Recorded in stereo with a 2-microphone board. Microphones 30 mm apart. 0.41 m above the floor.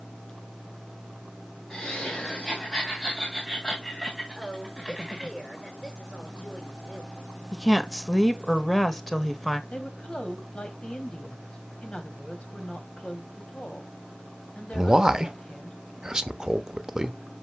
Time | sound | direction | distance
1.7 | laughter | 25° left (ahead or behind) | 3.5 m
4.3 | a woman speaking | 25° left (ahead or behind) | 5.5 m
7.5 | a woman speaking | 10° left (ahead or behind) | 1.4 m
9.7 | a woman speaking | 40° left (ahead or behind) | 3 m
14.7 | a man speaking | 25° right (ahead or behind) | 0.9 m